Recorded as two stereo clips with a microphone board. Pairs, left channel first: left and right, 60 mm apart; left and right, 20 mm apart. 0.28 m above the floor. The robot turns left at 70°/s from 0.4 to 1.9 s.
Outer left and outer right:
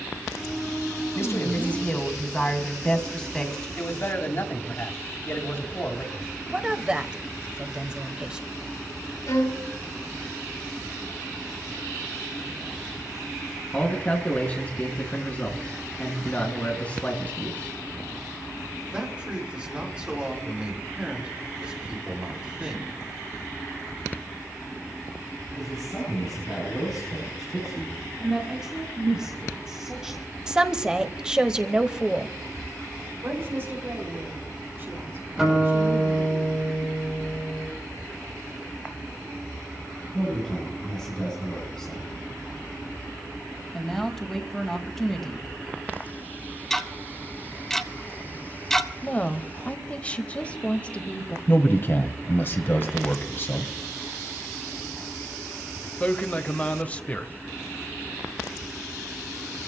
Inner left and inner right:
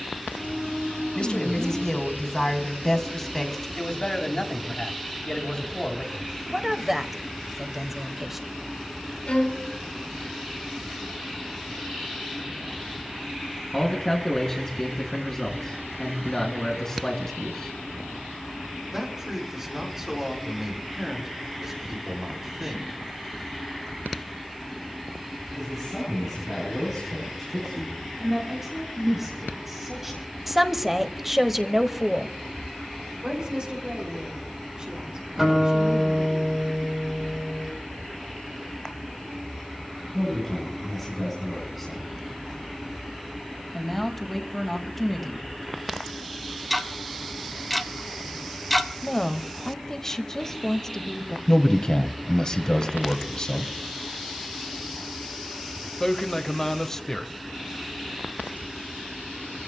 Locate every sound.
1.1 s a woman speaking: 70° left, 2 m; by 3.7 s 20° left, 2 m
3.8 s a man speaking: 40° left (ahead or behind), 2.5 m
6.5 s a woman speaking: 15° right (ahead or behind), 1.0 m
9.3 s a violin: 65° left (ahead or behind), 5.5 m
13.7 s a man speaking: 25° left (ahead or behind), 3 m
18.9 s a man speaking: 15° right (ahead or behind), 4 m
25.5 s a man speaking: 5° left (ahead or behind), 8.5 m
28.2 s a woman speaking: 10° right (ahead or behind), 3 m
30.5 s a woman speaking: 15° right (ahead or behind), 0.9 m
33.2 s a woman speaking: 40° right (ahead or behind), 6 m
35.4 s a guitar: 10° right (ahead or behind), 9 m
40.1 s a man speaking: 10° left (ahead or behind), 7.5 m
43.7 s a woman speaking: 5° left (ahead or behind), 1.6 m
46.7 s ticking: 5° left (ahead or behind), 1.2 m
49.0 s a woman speaking: 20° left (ahead or behind), 0.9 m
51.5 s a man speaking: 35° left (ahead or behind), 1.3 m
56.0 s a man speaking: 20° left (ahead or behind), 0.9 m